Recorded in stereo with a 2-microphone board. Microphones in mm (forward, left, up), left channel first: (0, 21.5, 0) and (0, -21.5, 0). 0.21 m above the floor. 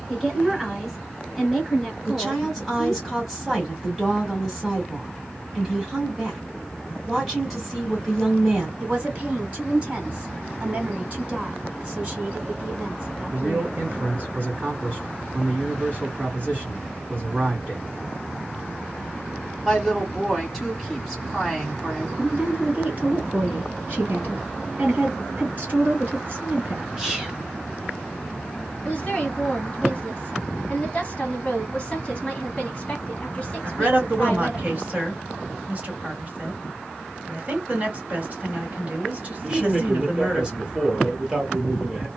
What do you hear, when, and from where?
0.1 s a woman speaking: 5° left (ahead or behind), 1.5 m
2.0 s a woman speaking: centre (ahead or behind), 1.5 m
8.8 s a woman speaking: 25° right (ahead or behind), 1.2 m
13.3 s a man speaking: 40° right (ahead or behind), 1.9 m
19.6 s a woman speaking: centre (ahead or behind), 1.8 m
22.2 s a woman speaking: 40° right (ahead or behind), 1.8 m
27.0 s whispering: 10° right (ahead or behind), 1.3 m
28.9 s a woman speaking: 25° left (ahead or behind), 1.2 m
33.6 s a woman speaking: 35° right (ahead or behind), 1.5 m
39.4 s a man speaking: 20° right (ahead or behind), 1.1 m